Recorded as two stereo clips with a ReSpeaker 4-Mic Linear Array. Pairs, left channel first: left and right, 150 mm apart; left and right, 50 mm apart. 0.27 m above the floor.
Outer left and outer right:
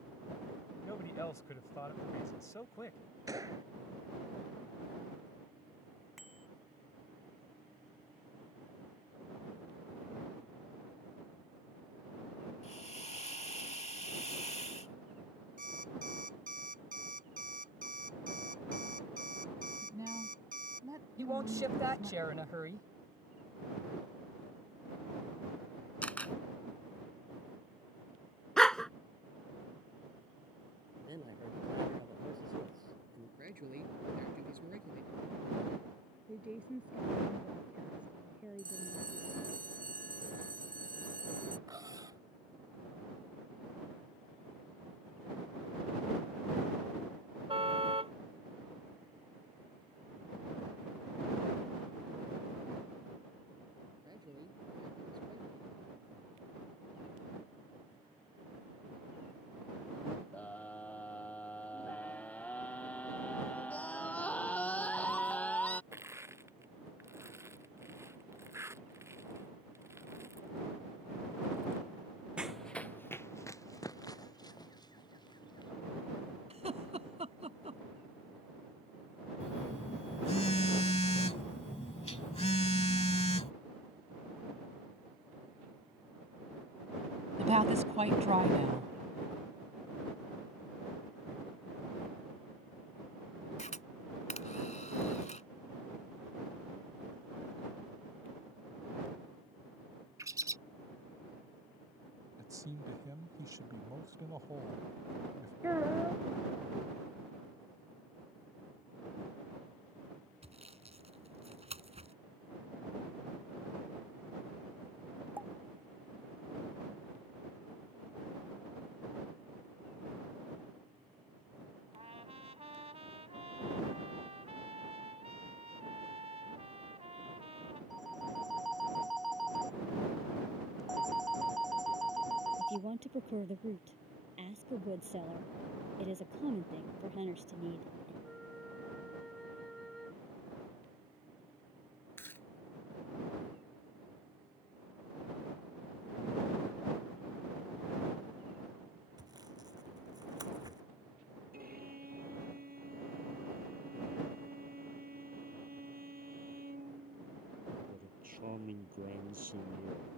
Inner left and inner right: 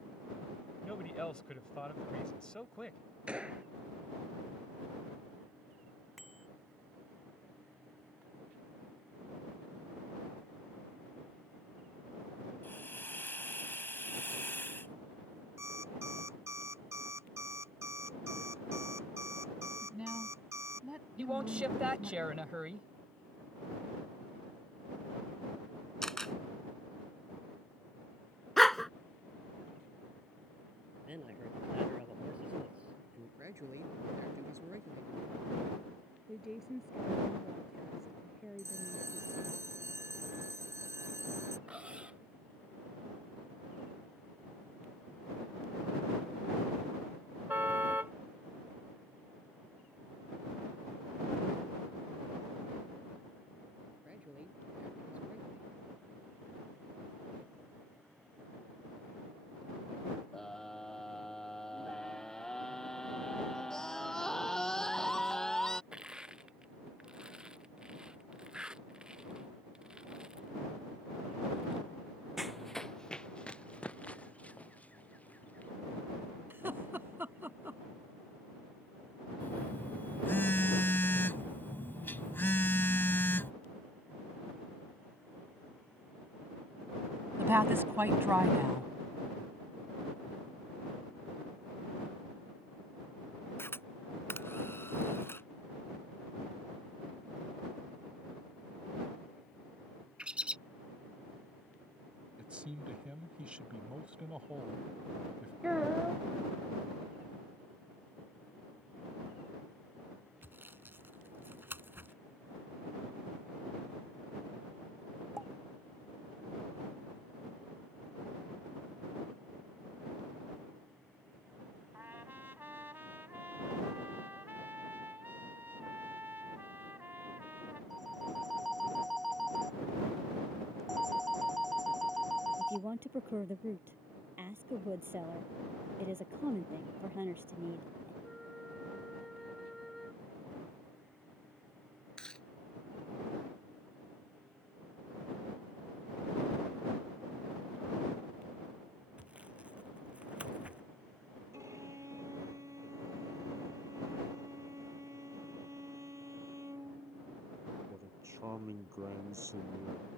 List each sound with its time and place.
0.8 s a man speaking: 20° left (ahead or behind)
3.3 s a gunshot: 25° right (ahead or behind)
6.2 s a bicycle bell: centre (ahead or behind)
12.6 s a hiss: 45° left (ahead or behind)
15.6 s an alarm clock: 65° right (ahead or behind)
19.8 s a woman speaking: 20° right (ahead or behind)
21.2 s a man speaking: 20° right (ahead or behind)
26.0 s a camera shutter: 10° left (ahead or behind)
28.6 s a dog barking: 5° left (ahead or behind)
31.0 s a man speaking: 25° right (ahead or behind)
33.4 s a man speaking: 75° right (ahead or behind)
36.3 s a woman speaking: 10° right (ahead or behind)
38.6 s a bell: 70° right (ahead or behind)
41.7 s cutlery clinking: 25° right (ahead or behind)
47.5 s a car horn: 35° right (ahead or behind)
54.0 s a man speaking: 25° right (ahead or behind)
60.3 s a scream: 10° left (ahead or behind)
65.9 s crushing: 15° right (ahead or behind)
72.4 s running footsteps: 5° right (ahead or behind); by 75.7 s 30° left (ahead or behind)
76.5 s laughter: 45° right (ahead or behind)
79.4 s a phone buzzing: 45° left (ahead or behind)
87.4 s a woman speaking: 50° right (ahead or behind)
93.6 s a camera shutter: 50° left (ahead or behind)
100.2 s a bird: 20° right (ahead or behind)
102.4 s a man speaking: 25° right (ahead or behind)
105.6 s a child speaking: 15° right (ahead or behind)
110.4 s sawing: 45° right (ahead or behind)
115.4 s a pop: 10° right (ahead or behind)
121.9 s a trumpet: 45° right (ahead or behind)
127.9 s a phone ringing: centre (ahead or behind)
132.6 s a woman speaking: 45° right (ahead or behind)
138.2 s a flute: 5° left (ahead or behind)
142.2 s chewing: 15° left (ahead or behind)
149.2 s sawing: 25° right (ahead or behind)
151.5 s a violin: 80° right
157.9 s a man speaking: 70° right (ahead or behind)